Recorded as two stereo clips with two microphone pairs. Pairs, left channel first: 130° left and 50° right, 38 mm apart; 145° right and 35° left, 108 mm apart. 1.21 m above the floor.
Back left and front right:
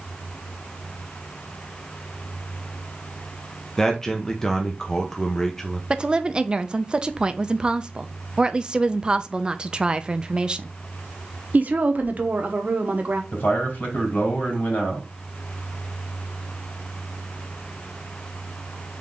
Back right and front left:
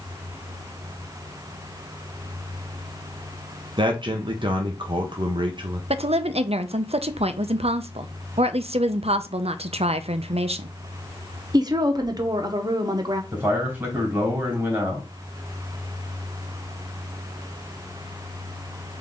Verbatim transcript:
That gently dawning called to him Rachel. But to live in ignorance on such a point was impossible, or at least it was impossible not to try for information. He threw open the door of a room on the ground. The fire flickered lower and went out.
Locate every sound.
3.8 s a man speaking: 60° left, 0.8 m
5.9 s a woman speaking: 20° left, 0.5 m
11.5 s a woman speaking: 10° right, 0.8 m
13.3 s a man speaking: 110° left, 3 m